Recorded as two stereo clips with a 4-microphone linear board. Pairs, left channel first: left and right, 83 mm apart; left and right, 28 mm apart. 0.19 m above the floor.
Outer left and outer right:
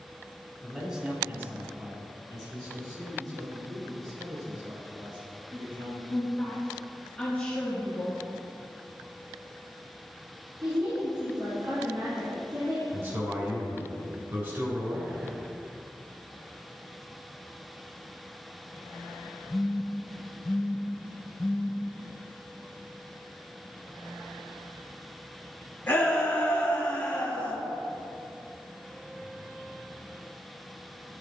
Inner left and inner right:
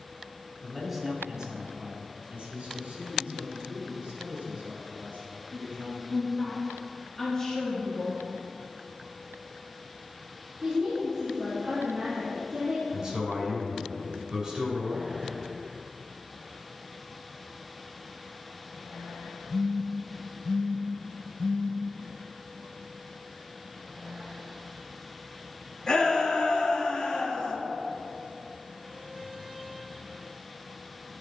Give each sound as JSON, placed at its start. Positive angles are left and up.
{"t": 0.6, "sound": "a man speaking", "side_deg": 5, "distance_m": 1.3}
{"t": 6.1, "sound": "a woman speaking", "side_deg": 20, "distance_m": 1.9}
{"t": 10.6, "sound": "a woman speaking", "side_deg": -55, "distance_m": 2.0}
{"t": 12.9, "sound": "a man speaking", "side_deg": -35, "distance_m": 1.9}
{"t": 19.5, "sound": "a phone buzzing", "side_deg": 45, "distance_m": 1.0}
{"t": 25.9, "sound": "a shout", "side_deg": 25, "distance_m": 1.1}